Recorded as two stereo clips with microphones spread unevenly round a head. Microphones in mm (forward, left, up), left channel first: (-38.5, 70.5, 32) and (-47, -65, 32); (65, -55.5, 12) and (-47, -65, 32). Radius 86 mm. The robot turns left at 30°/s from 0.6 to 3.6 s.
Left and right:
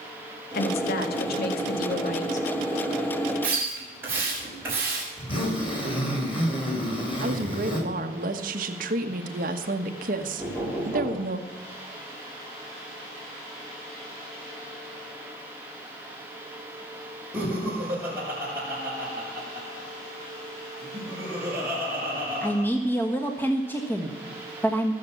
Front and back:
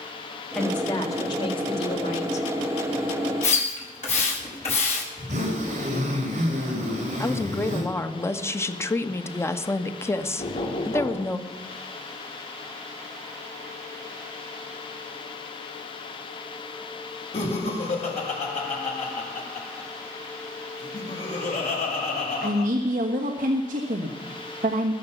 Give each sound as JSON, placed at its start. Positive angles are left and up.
{"t": 0.6, "sound": "a woman speaking", "azimuth_deg": 90, "distance_m": 1.9}
{"t": 3.4, "sound": "a splash", "azimuth_deg": -10, "distance_m": 6.5}
{"t": 5.2, "sound": "a zipper", "azimuth_deg": 140, "distance_m": 6.0}
{"t": 7.2, "sound": "a woman speaking", "azimuth_deg": -60, "distance_m": 1.3}
{"t": 10.4, "sound": "knocking", "azimuth_deg": -10, "distance_m": 3.5}
{"t": 17.3, "sound": "laughter", "azimuth_deg": -15, "distance_m": 6.0}
{"t": 22.4, "sound": "a man speaking", "azimuth_deg": 160, "distance_m": 1.5}